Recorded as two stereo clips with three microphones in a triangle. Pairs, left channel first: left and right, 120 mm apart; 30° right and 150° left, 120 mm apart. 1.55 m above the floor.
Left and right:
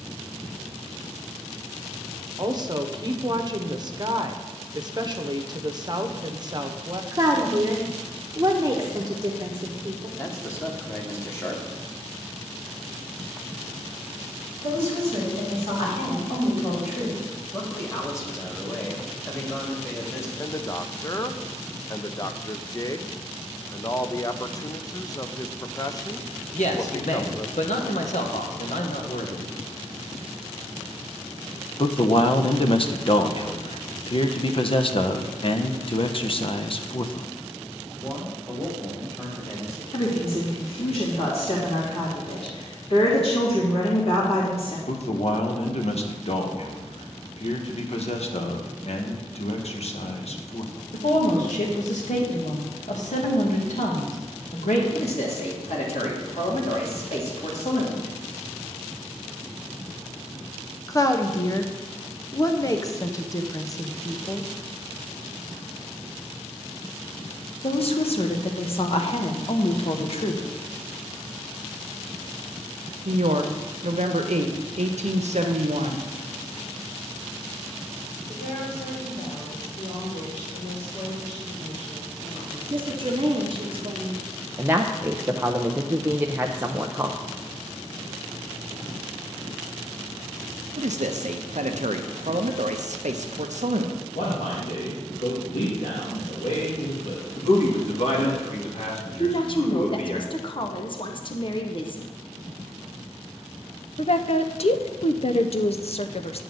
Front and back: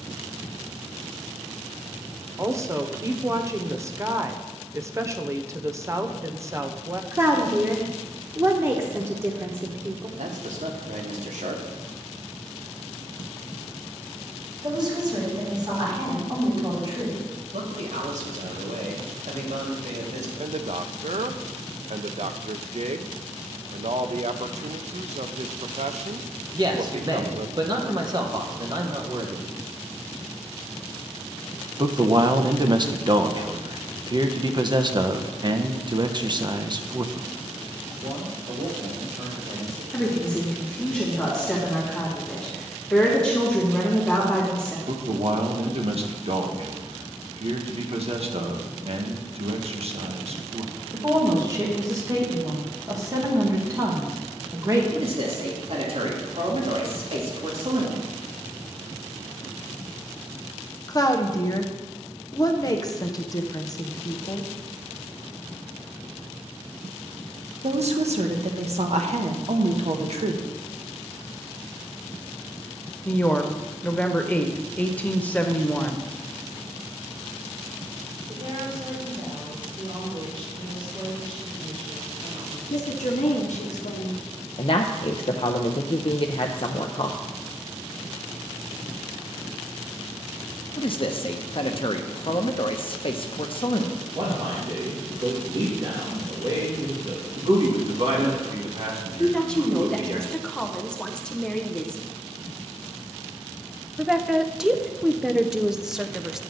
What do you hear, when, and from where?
2.4 s a woman speaking: 145° right, 0.8 m
7.1 s a woman speaking: 145° right, 0.8 m
10.2 s a man speaking: 155° left, 1.4 m
14.6 s a woman speaking: 100° left, 3.5 m
17.5 s a man speaking: 155° left, 2 m
20.4 s a man speaking: 145° left, 0.6 m
26.5 s a man speaking: 100° left, 1.2 m
31.8 s a man speaking: 110° left, 0.7 m
38.0 s a man speaking: 155° left, 4 m
39.9 s a woman speaking: 55° left, 2 m
44.9 s a man speaking: 120° left, 1.2 m
50.9 s a woman speaking: 90° left, 2.5 m
54.9 s a man speaking: 115° left, 2.5 m
60.9 s a woman speaking: 30° left, 0.8 m
67.6 s a woman speaking: 125° left, 1.0 m
73.0 s a woman speaking: 110° right, 0.9 m
78.3 s a woman speaking: 105° left, 4 m
82.7 s a woman speaking: 45° right, 0.9 m
84.6 s a woman speaking: 25° right, 0.5 m
90.8 s a man speaking: 75° right, 0.6 m
94.2 s a man speaking: 100° left, 1.8 m
97.4 s a man speaking: 115° left, 2 m
99.2 s a woman speaking: 50° left, 0.8 m
104.0 s a woman speaking: 65° left, 0.6 m